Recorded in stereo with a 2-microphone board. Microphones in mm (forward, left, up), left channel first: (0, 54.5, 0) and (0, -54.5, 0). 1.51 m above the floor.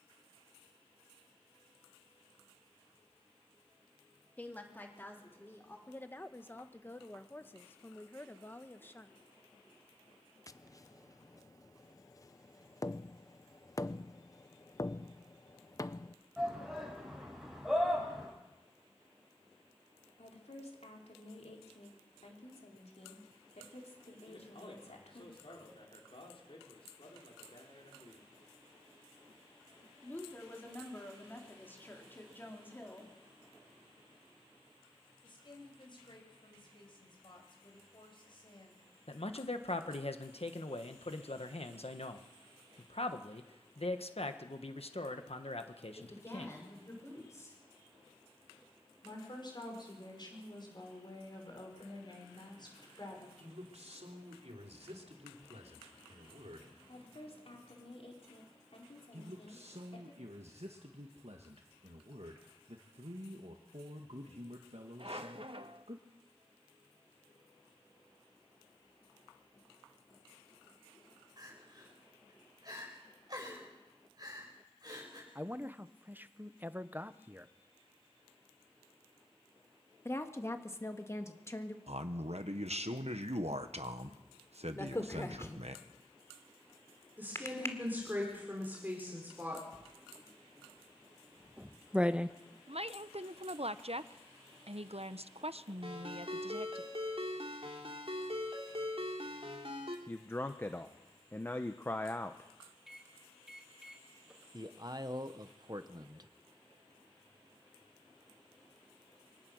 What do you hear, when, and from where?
4.4 s a woman speaking: 15° left (ahead or behind), 2.5 m; by 5.8 s 20° left (ahead or behind), 4.5 m
5.9 s a woman speaking: 20° left (ahead or behind), 1.1 m
10.5 s tapping: 35° left (ahead or behind), 0.6 m
16.4 s a shout: centre (ahead or behind), 7.5 m
20.2 s a woman speaking: 80° left, 4 m
24.2 s a man speaking: 60° left (ahead or behind), 4.5 m
30.0 s a woman speaking: 20° left (ahead or behind), 4 m
35.2 s a woman speaking: 50° left (ahead or behind), 6 m
39.1 s a man speaking: 70° left (ahead or behind), 1.4 m
46.0 s a woman speaking: 25° left (ahead or behind), 7.5 m
49.0 s a woman speaking: 45° left (ahead or behind), 5.5 m
53.4 s a man speaking: 85° right, 3.5 m
56.9 s a woman speaking: 65° left (ahead or behind), 4 m
59.1 s a man speaking: 80° right, 1.4 m
65.0 s a squeak: 55° right (ahead or behind), 1.0 m
71.4 s crying: 40° right (ahead or behind), 6.5 m
75.3 s a man speaking: 20° right (ahead or behind), 1.0 m
80.0 s a woman speaking: 25° left (ahead or behind), 1.8 m
81.9 s a man speaking: 80° right, 1.2 m
84.8 s a crack: 25° left (ahead or behind), 1.7 m
87.2 s a woman speaking: 15° right (ahead or behind), 4 m
89.7 s writing: 10° right (ahead or behind), 0.7 m
92.7 s a woman speaking: 70° right (ahead or behind), 0.7 m
95.8 s a ringtone: 60° right (ahead or behind), 3 m
100.1 s a man speaking: 20° left (ahead or behind), 0.8 m
102.9 s a microwave: 5° right (ahead or behind), 2.5 m
104.5 s a man speaking: 40° right (ahead or behind), 1.0 m